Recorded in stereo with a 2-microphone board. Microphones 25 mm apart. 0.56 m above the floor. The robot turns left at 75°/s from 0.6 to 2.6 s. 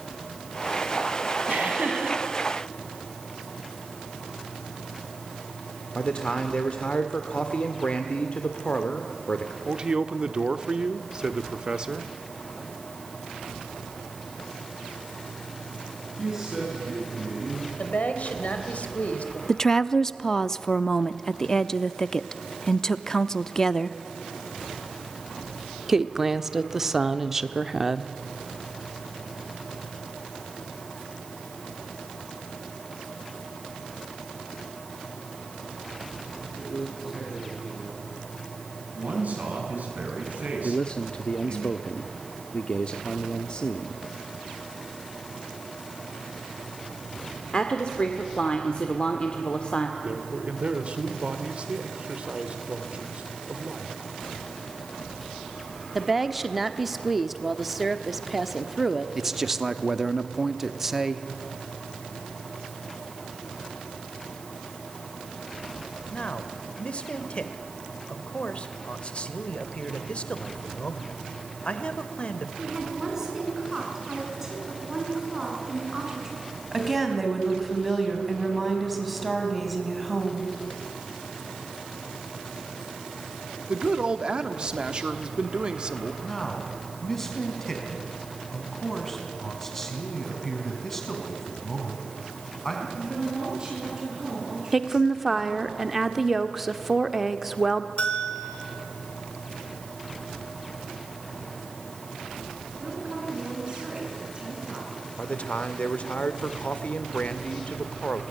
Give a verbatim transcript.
By the time they retired for coffee and brandy to the parlor where the... Won't he open the door for you? Said the professor. The bag should not be squeezed. The travelers paused for a moment at the edge of the thicket and took counsel together. Kate glanced at the sun and shook her head. One saw his very face. We listen to the unspoken. We gaze upon the unseen. After this brief reply ensued a long interval of silence. Therefore, in their assumed bodies, the exercise functions of life. The bag should not be squeezed while the syrup is passing through it. It's just like whether an appointed, say, now, Miss Van Tyck, of course, Aunt Cecilia appeared epistolary. I have a plan to... We had once been caught by a tip of one claw in an otter trap. Again, they would look familiar and remind us of stargazing at home. The good old atom smasher has been doing some work. Now, Miss Van Tyck, of course, Aunt Cecilia appeared epistolary for the moment. I have... Take from the fire and add the yolks of four eggs well... By the time they retired for coffee and brandy to the parlor.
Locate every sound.
1.5 s laughter: 70° right, 4 m; by 2.2 s 120° right, 4 m
6.0 s a man speaking: 45° left (ahead or behind), 1.4 m
9.7 s a man speaking: 35° right (ahead or behind), 1.2 m
16.2 s a man speaking: 20° right (ahead or behind), 8.5 m
17.8 s a woman speaking: 60° left (ahead or behind), 2.5 m
19.5 s a woman speaking: 20° left (ahead or behind), 0.7 m
25.9 s a woman speaking: 15° right (ahead or behind), 0.9 m
36.6 s a man speaking: 10° right (ahead or behind), 8.5 m
39.0 s a man speaking: 80° right, 5.5 m
40.6 s a man speaking: 35° left (ahead or behind), 1.0 m
47.5 s a woman speaking: 40° left (ahead or behind), 1.5 m
50.0 s a man speaking: 50° right (ahead or behind), 2 m
56.0 s a woman speaking: 5° right (ahead or behind), 1.0 m
59.1 s a man speaking: 10° right (ahead or behind), 0.9 m
66.1 s a man speaking: 50° left (ahead or behind), 1.7 m
72.6 s a woman speaking: 20° right (ahead or behind), 6.5 m
76.7 s a woman speaking: 5° right (ahead or behind), 3.5 m
83.7 s a woman speaking: 35° right (ahead or behind), 1.1 m
86.2 s a man speaking: 15° left (ahead or behind), 4.5 m
93.0 s a woman speaking: 30° right (ahead or behind), 10 m
94.7 s a woman speaking: 5° right (ahead or behind), 1.2 m
98.0 s a bell: 40° left (ahead or behind), 2.5 m
102.8 s a woman speaking: 35° right (ahead or behind), 7 m
105.2 s a man speaking: 55° left (ahead or behind), 1.5 m